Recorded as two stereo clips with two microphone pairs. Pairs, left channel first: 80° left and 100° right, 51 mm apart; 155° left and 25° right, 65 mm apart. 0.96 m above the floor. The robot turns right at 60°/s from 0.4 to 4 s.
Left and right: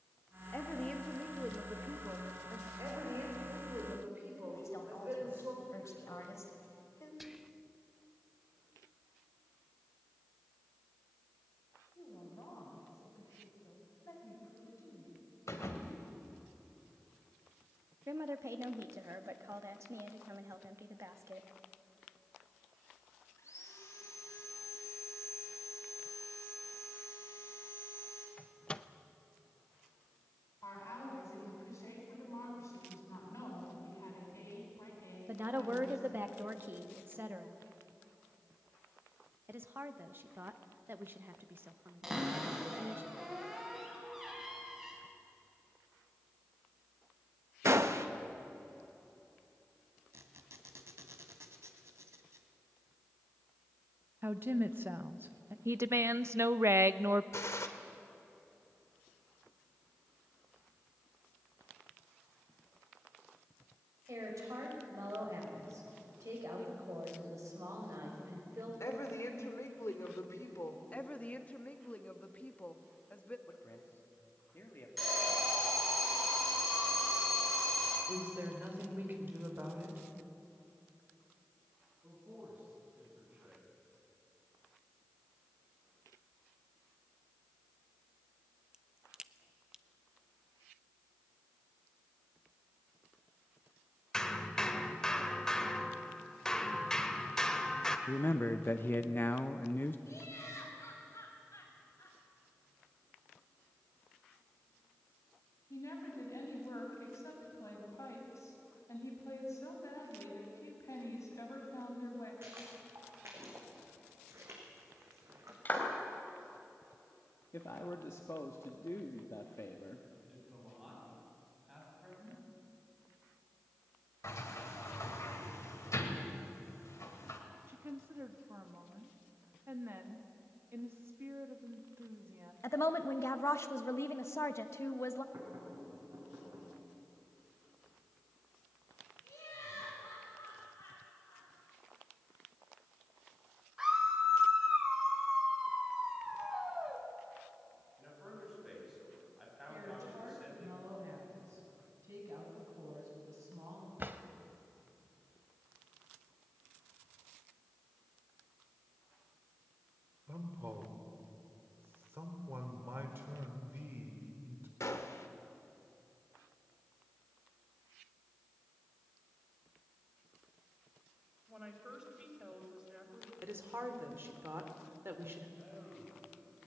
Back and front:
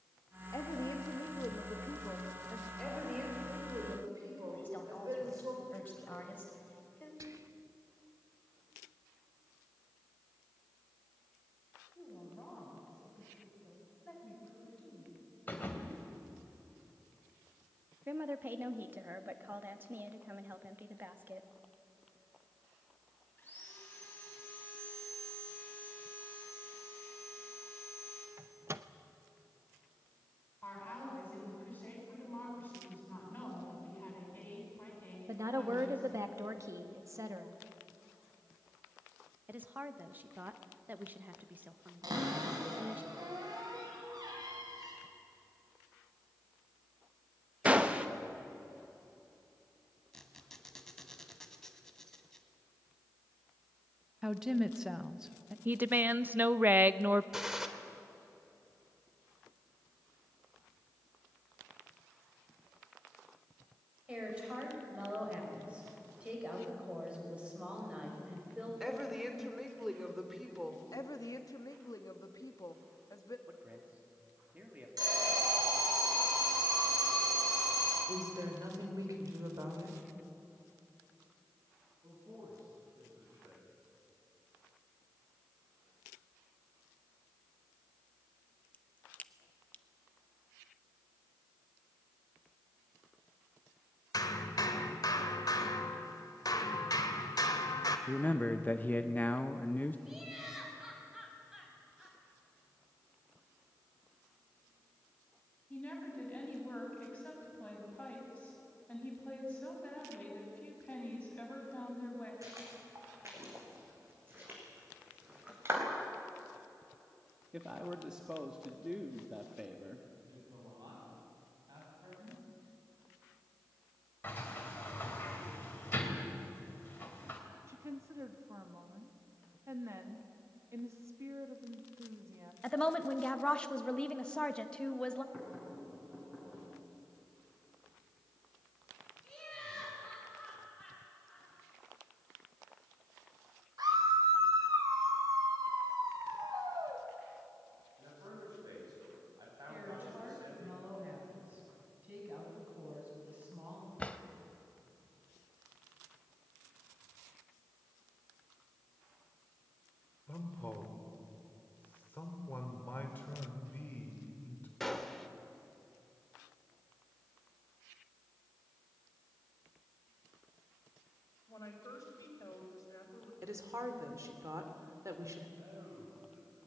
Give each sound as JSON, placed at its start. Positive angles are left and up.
{"t": 0.5, "sound": "a woman speaking", "azimuth_deg": 125, "distance_m": 1.5}
{"t": 2.8, "sound": "a woman speaking", "azimuth_deg": -130, "distance_m": 4.0}
{"t": 4.5, "sound": "a woman speaking", "azimuth_deg": 90, "distance_m": 4.5}
{"t": 7.2, "sound": "whispering", "azimuth_deg": -20, "distance_m": 0.9}
{"t": 11.9, "sound": "a woman speaking", "azimuth_deg": 75, "distance_m": 6.5}
{"t": 15.5, "sound": "a thud", "azimuth_deg": 90, "distance_m": 2.5}
{"t": 18.1, "sound": "a woman speaking", "azimuth_deg": -80, "distance_m": 1.3}
{"t": 23.4, "sound": "sawing", "azimuth_deg": 95, "distance_m": 5.0}
{"t": 28.4, "sound": "a microwave", "azimuth_deg": 10, "distance_m": 0.5}
{"t": 30.6, "sound": "a woman speaking", "azimuth_deg": 90, "distance_m": 6.5}
{"t": 35.3, "sound": "a woman speaking", "azimuth_deg": -60, "distance_m": 1.5}
{"t": 39.5, "sound": "a woman speaking", "azimuth_deg": -80, "distance_m": 1.1}
{"t": 42.0, "sound": "a cupboard door", "azimuth_deg": -20, "distance_m": 4.0}
{"t": 47.6, "sound": "a gunshot", "azimuth_deg": -95, "distance_m": 1.1}
{"t": 50.1, "sound": "a squeak", "azimuth_deg": -125, "distance_m": 1.8}
{"t": 54.2, "sound": "a woman speaking", "azimuth_deg": -105, "distance_m": 0.9}
{"t": 55.6, "sound": "a woman speaking", "azimuth_deg": -85, "distance_m": 0.6}
{"t": 57.3, "sound": "a gunshot", "azimuth_deg": 55, "distance_m": 1.4}
{"t": 64.1, "sound": "a woman speaking", "azimuth_deg": -95, "distance_m": 5.5}
{"t": 68.8, "sound": "a woman speaking", "azimuth_deg": 60, "distance_m": 3.0}
{"t": 70.9, "sound": "a woman speaking", "azimuth_deg": 135, "distance_m": 1.5}
{"t": 73.5, "sound": "a man speaking", "azimuth_deg": 40, "distance_m": 2.5}
{"t": 75.0, "sound": "an alarm", "azimuth_deg": -10, "distance_m": 8.0}
{"t": 78.1, "sound": "a woman speaking", "azimuth_deg": -55, "distance_m": 3.5}
{"t": 82.0, "sound": "a man speaking", "azimuth_deg": -50, "distance_m": 8.5}
{"t": 88.7, "sound": "a crack", "azimuth_deg": -170, "distance_m": 0.7}
{"t": 94.1, "sound": "hammering", "azimuth_deg": 155, "distance_m": 1.7}
{"t": 98.1, "sound": "a man speaking", "azimuth_deg": 105, "distance_m": 0.8}
{"t": 100.1, "sound": "laughter", "azimuth_deg": 60, "distance_m": 5.5}
{"t": 105.7, "sound": "a woman speaking", "azimuth_deg": 85, "distance_m": 6.0}
{"t": 112.4, "sound": "footsteps", "azimuth_deg": -60, "distance_m": 5.5}
{"t": 115.7, "sound": "a clap", "azimuth_deg": 25, "distance_m": 4.0}
{"t": 117.5, "sound": "a man speaking", "azimuth_deg": 50, "distance_m": 1.2}
{"t": 120.2, "sound": "a man speaking", "azimuth_deg": -20, "distance_m": 7.0}
{"t": 124.2, "sound": "a sliding door", "azimuth_deg": 95, "distance_m": 3.0}
{"t": 127.7, "sound": "a woman speaking", "azimuth_deg": -65, "distance_m": 1.6}
{"t": 132.6, "sound": "a woman speaking", "azimuth_deg": 85, "distance_m": 1.2}
{"t": 135.3, "sound": "knocking", "azimuth_deg": -105, "distance_m": 7.0}
{"t": 139.2, "sound": "laughter", "azimuth_deg": 80, "distance_m": 8.5}
{"t": 143.8, "sound": "a scream", "azimuth_deg": -25, "distance_m": 3.5}
{"t": 148.0, "sound": "a man speaking", "azimuth_deg": -20, "distance_m": 7.5}
{"t": 149.7, "sound": "a woman speaking", "azimuth_deg": -90, "distance_m": 7.5}
{"t": 154.0, "sound": "a drawer", "azimuth_deg": -140, "distance_m": 1.1}
{"t": 160.3, "sound": "a man speaking", "azimuth_deg": -145, "distance_m": 3.5}
{"t": 164.8, "sound": "a gunshot", "azimuth_deg": 70, "distance_m": 1.3}
{"t": 171.5, "sound": "a woman speaking", "azimuth_deg": -175, "distance_m": 3.0}
{"t": 173.4, "sound": "a woman speaking", "azimuth_deg": -65, "distance_m": 2.5}
{"t": 175.6, "sound": "a man speaking", "azimuth_deg": -15, "distance_m": 5.5}